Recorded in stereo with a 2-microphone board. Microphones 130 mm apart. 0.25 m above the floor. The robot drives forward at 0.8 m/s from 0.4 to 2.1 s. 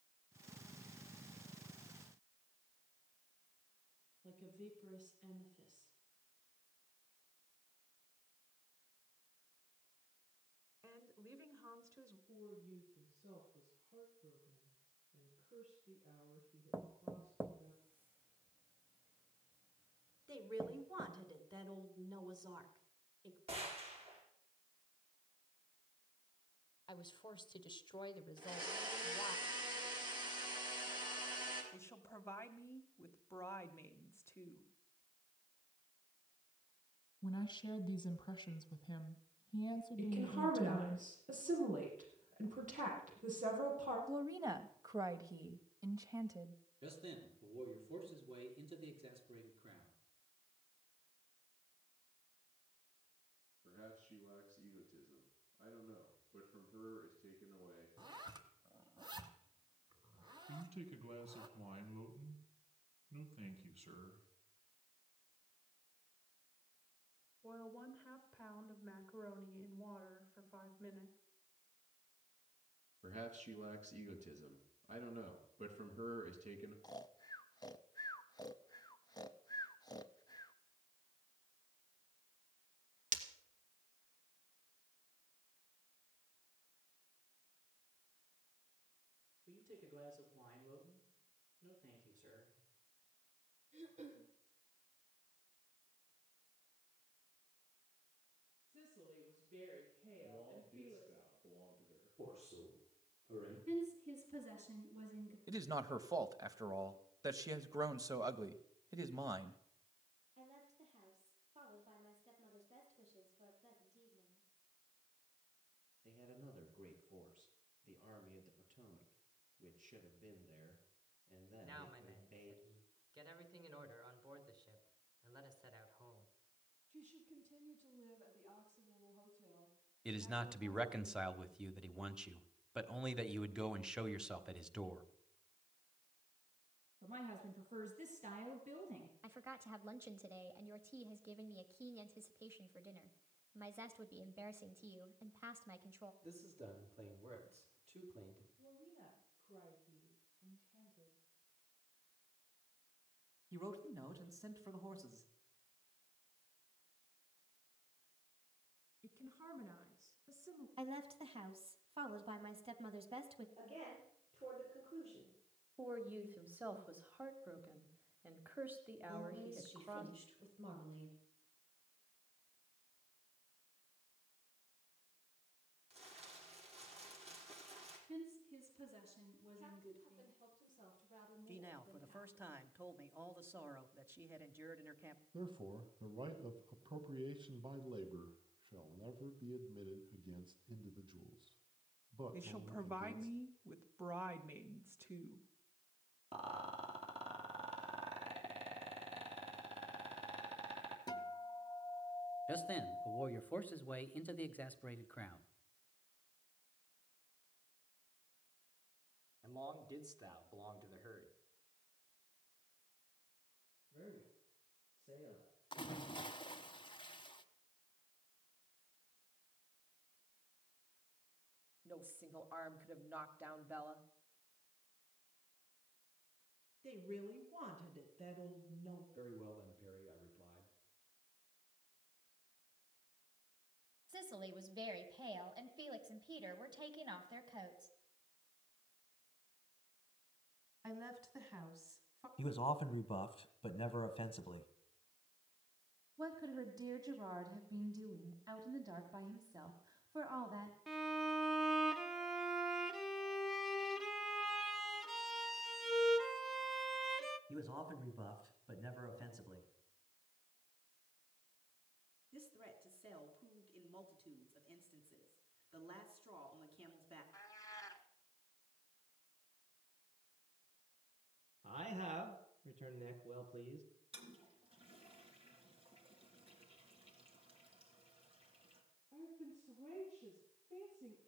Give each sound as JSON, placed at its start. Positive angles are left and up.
{"t": 4.2, "sound": "a woman speaking", "side_deg": -75, "distance_m": 7.0}
{"t": 10.8, "sound": "a woman speaking", "side_deg": -25, "distance_m": 2.0}
{"t": 12.3, "sound": "a woman speaking", "side_deg": -70, "distance_m": 4.5}
{"t": 16.7, "sound": "knocking", "side_deg": -15, "distance_m": 0.8}
{"t": 20.3, "sound": "a woman speaking", "side_deg": -30, "distance_m": 2.5}
{"t": 23.5, "sound": "a gunshot", "side_deg": -50, "distance_m": 4.5}
{"t": 26.9, "sound": "a woman speaking", "side_deg": 35, "distance_m": 1.1}
{"t": 28.4, "sound": "a blender", "side_deg": -35, "distance_m": 5.5}
{"t": 31.7, "sound": "a woman speaking", "side_deg": 20, "distance_m": 1.3}
{"t": 37.2, "sound": "a woman speaking", "side_deg": 35, "distance_m": 1.6}
{"t": 40.0, "sound": "a woman speaking", "side_deg": -80, "distance_m": 8.0}
{"t": 44.1, "sound": "a woman speaking", "side_deg": -25, "distance_m": 1.1}
{"t": 46.8, "sound": "a man speaking", "side_deg": -45, "distance_m": 4.5}
{"t": 53.6, "sound": "a man speaking", "side_deg": -80, "distance_m": 7.5}
{"t": 58.0, "sound": "a zipper", "side_deg": -35, "distance_m": 1.6}
{"t": 60.5, "sound": "a man speaking", "side_deg": -55, "distance_m": 3.0}
{"t": 67.4, "sound": "a woman speaking", "side_deg": -10, "distance_m": 1.7}
{"t": 73.0, "sound": "a man speaking", "side_deg": -65, "distance_m": 3.5}
{"t": 76.8, "sound": "snoring", "side_deg": 30, "distance_m": 0.6}
{"t": 83.1, "sound": "breaking glass", "side_deg": -70, "distance_m": 2.0}
{"t": 89.5, "sound": "a man speaking", "side_deg": -85, "distance_m": 9.5}
{"t": 93.7, "sound": "throat clearing", "side_deg": -65, "distance_m": 3.0}
{"t": 98.7, "sound": "a woman speaking", "side_deg": -70, "distance_m": 5.0}
{"t": 100.2, "sound": "a man speaking", "side_deg": -75, "distance_m": 4.5}
{"t": 102.2, "sound": "a man speaking", "side_deg": -55, "distance_m": 5.5}
{"t": 103.7, "sound": "a woman speaking", "side_deg": -60, "distance_m": 4.5}
{"t": 105.5, "sound": "a man speaking", "side_deg": -25, "distance_m": 1.0}
{"t": 110.4, "sound": "a woman speaking", "side_deg": -60, "distance_m": 7.5}
{"t": 116.0, "sound": "a man speaking", "side_deg": -75, "distance_m": 5.0}
{"t": 121.6, "sound": "a man speaking", "side_deg": -30, "distance_m": 3.0}
{"t": 126.9, "sound": "a woman speaking", "side_deg": -65, "distance_m": 7.0}
{"t": 130.1, "sound": "a man speaking", "side_deg": -5, "distance_m": 1.1}
{"t": 137.0, "sound": "a woman speaking", "side_deg": -65, "distance_m": 3.5}
{"t": 139.2, "sound": "a woman speaking", "side_deg": -20, "distance_m": 1.1}
{"t": 146.2, "sound": "a man speaking", "side_deg": -55, "distance_m": 5.0}
{"t": 148.6, "sound": "a woman speaking", "side_deg": -80, "distance_m": 9.5}
{"t": 153.5, "sound": "a man speaking", "side_deg": -25, "distance_m": 2.5}
{"t": 159.0, "sound": "a woman speaking", "side_deg": -25, "distance_m": 3.5}
{"t": 160.8, "sound": "a woman speaking", "side_deg": -45, "distance_m": 2.0}
{"t": 163.6, "sound": "a woman speaking", "side_deg": -55, "distance_m": 7.5}
{"t": 165.8, "sound": "a woman speaking", "side_deg": -15, "distance_m": 1.4}
{"t": 169.1, "sound": "a woman speaking", "side_deg": -50, "distance_m": 6.5}
{"t": 175.9, "sound": "crumpling", "side_deg": -55, "distance_m": 5.5}
{"t": 178.1, "sound": "a woman speaking", "side_deg": -55, "distance_m": 5.0}
{"t": 179.6, "sound": "a woman speaking", "side_deg": -75, "distance_m": 6.5}
{"t": 181.5, "sound": "a man speaking", "side_deg": -15, "distance_m": 1.2}
{"t": 185.3, "sound": "a man speaking", "side_deg": -35, "distance_m": 1.4}
{"t": 192.3, "sound": "a woman speaking", "side_deg": -15, "distance_m": 1.2}
{"t": 196.3, "sound": "a rattle", "side_deg": -50, "distance_m": 3.0}
{"t": 201.1, "sound": "a guitar", "side_deg": 30, "distance_m": 1.1}
{"t": 202.5, "sound": "a man speaking", "side_deg": 15, "distance_m": 0.9}
{"t": 209.4, "sound": "a man speaking", "side_deg": -30, "distance_m": 1.9}
{"t": 213.9, "sound": "a man speaking", "side_deg": -65, "distance_m": 6.0}
{"t": 215.7, "sound": "a splash", "side_deg": 40, "distance_m": 0.9}
{"t": 221.8, "sound": "a woman speaking", "side_deg": -15, "distance_m": 1.4}
{"t": 226.8, "sound": "a woman speaking", "side_deg": -60, "distance_m": 3.0}
{"t": 229.1, "sound": "a man speaking", "side_deg": -60, "distance_m": 5.0}
{"t": 234.1, "sound": "a woman speaking", "side_deg": -35, "distance_m": 2.0}
{"t": 240.8, "sound": "a woman speaking", "side_deg": -25, "distance_m": 3.5}
{"t": 242.4, "sound": "a man speaking", "side_deg": 45, "distance_m": 1.3}
{"t": 246.2, "sound": "a woman speaking", "side_deg": -30, "distance_m": 1.7}
{"t": 250.9, "sound": "a violin", "side_deg": 0, "distance_m": 0.8}
{"t": 257.5, "sound": "a man speaking", "side_deg": -25, "distance_m": 3.5}
{"t": 262.3, "sound": "a woman speaking", "side_deg": -45, "distance_m": 3.0}
{"t": 267.3, "sound": "a cat meowing", "side_deg": 25, "distance_m": 1.6}
{"t": 271.6, "sound": "a man speaking", "side_deg": -60, "distance_m": 3.0}
{"t": 274.1, "sound": "a toilet flushing", "side_deg": -45, "distance_m": 3.0}
{"t": 279.1, "sound": "a woman speaking", "side_deg": -65, "distance_m": 5.0}